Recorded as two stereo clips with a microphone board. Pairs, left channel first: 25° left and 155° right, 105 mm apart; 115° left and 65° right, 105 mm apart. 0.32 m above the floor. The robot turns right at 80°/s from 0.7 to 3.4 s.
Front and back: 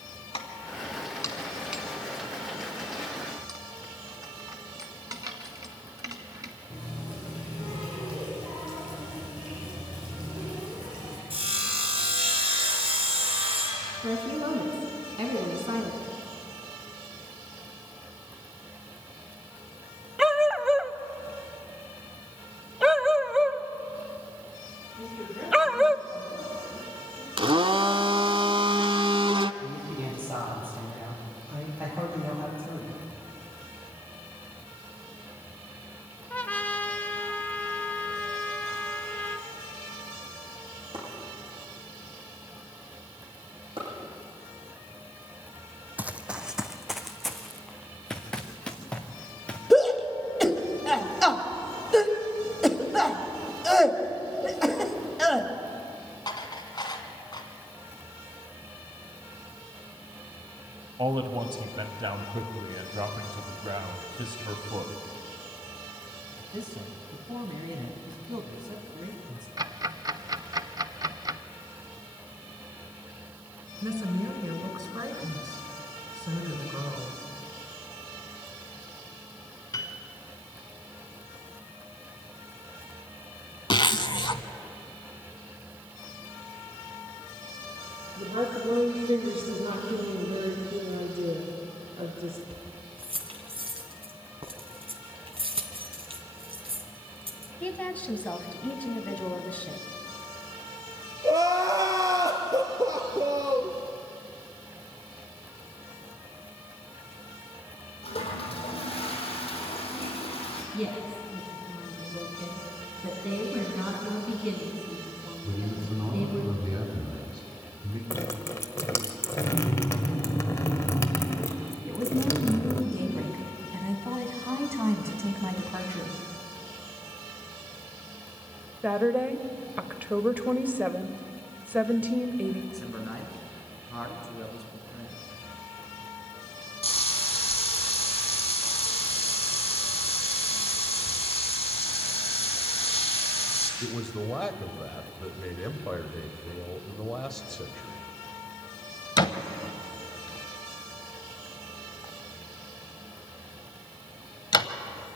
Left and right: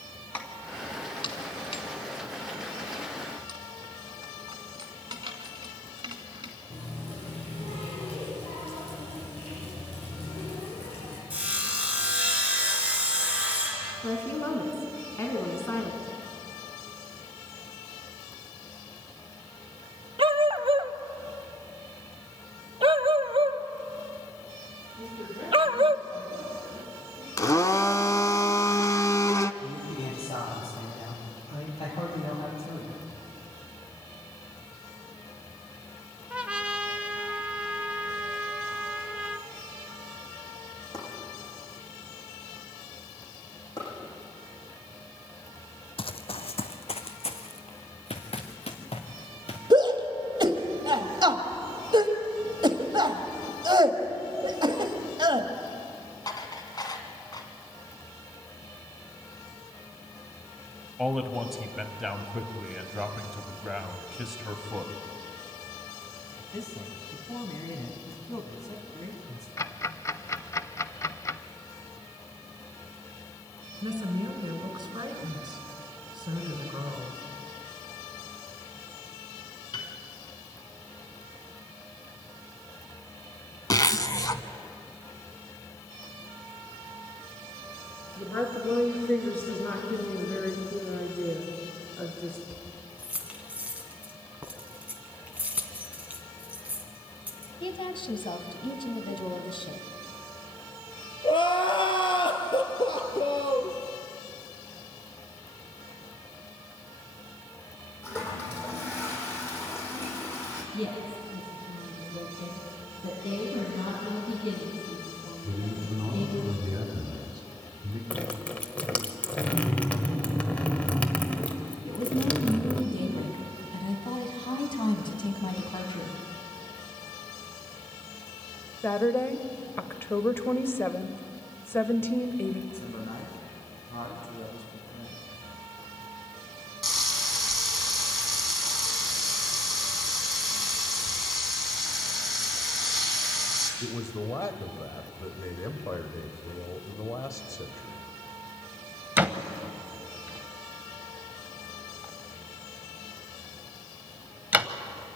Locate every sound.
0.3 s keys jangling: 35° left, 1.8 m; by 6.5 s 105° right, 1.8 m
6.7 s a running tap: 125° left, 9 m
11.3 s sawing: 145° right, 4 m
14.0 s a woman speaking: 175° left, 3.5 m
20.2 s a dog barking: 75° right, 0.7 m
25.0 s a woman speaking: 125° left, 9 m
27.4 s a blender: 170° left, 0.7 m
29.6 s a man speaking: 130° left, 7.5 m
36.3 s a trumpet: 15° right, 1.0 m
40.9 s chopping: 160° left, 9 m
46.0 s running footsteps: 130° left, 0.8 m; by 49.6 s 100° left, 2.5 m
49.7 s a shout: 70° right, 1.5 m
56.3 s dishes clattering: 65° left, 1.8 m
61.0 s a man speaking: 155° right, 2 m
66.4 s a man speaking: 165° left, 2.5 m
69.6 s ticking: 165° left, 0.5 m
73.8 s a woman speaking: 110° right, 4 m
79.7 s a piano: 75° left, 1.5 m
83.7 s a zipper: 60° left, 0.7 m
88.2 s a woman speaking: 175° right, 5 m
92.5 s keys jangling: 145° right, 2 m
97.6 s a woman speaking: 95° left, 1.8 m
101.2 s crying: 150° left, 1.8 m
108.0 s a toilet flushing: 45° left, 4.5 m
110.7 s a woman speaking: 120° left, 3.5 m
115.4 s a man speaking: 110° right, 3 m
118.1 s dripping: 50° left, 1.2 m
121.8 s a woman speaking: 140° left, 2.5 m
128.8 s a woman speaking: 150° left, 1.0 m
132.7 s a man speaking: 110° left, 3.5 m
136.8 s frying: 25° left, 3 m
143.8 s a man speaking: 105° left, 1.5 m
149.2 s a door slam: straight ahead, 1.0 m